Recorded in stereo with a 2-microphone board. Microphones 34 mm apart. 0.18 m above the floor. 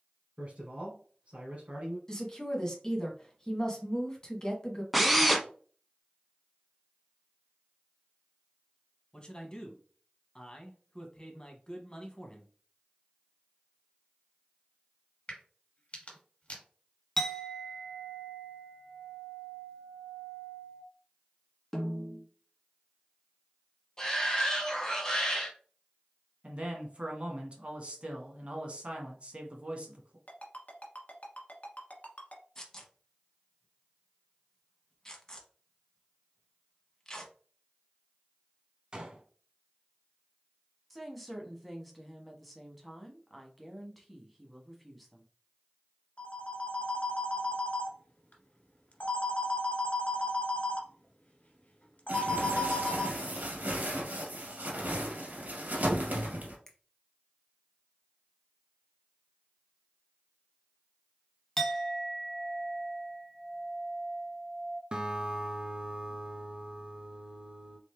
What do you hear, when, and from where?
0.4 s a man speaking: 40° right (ahead or behind), 2.5 m
2.1 s a woman speaking: 15° left (ahead or behind), 1.5 m
4.9 s a drill: centre (ahead or behind), 0.7 m
9.1 s a man speaking: 25° left (ahead or behind), 1.1 m
15.3 s a crack: 40° left (ahead or behind), 1.9 m
17.2 s a clink: 10° left (ahead or behind), 0.8 m
21.7 s a snare drum: 10° left (ahead or behind), 1.6 m
24.0 s a shout: 15° left (ahead or behind), 1.5 m
26.4 s a man speaking: 40° right (ahead or behind), 1.3 m
30.3 s a ringtone: 50° left (ahead or behind), 1.1 m
32.5 s tearing paper: 20° left (ahead or behind), 1.0 m
38.9 s a gunshot: 30° right (ahead or behind), 1.0 m
40.9 s a woman speaking: centre (ahead or behind), 1.1 m
46.2 s a phone ringing: 50° left (ahead or behind), 1.4 m
52.1 s crumpling: 65° right (ahead or behind), 2 m
56.7 s a finger snap: 10° left (ahead or behind), 1.0 m
61.6 s a clink: 5° left (ahead or behind), 0.8 m
64.9 s a guitar: 30° right (ahead or behind), 0.8 m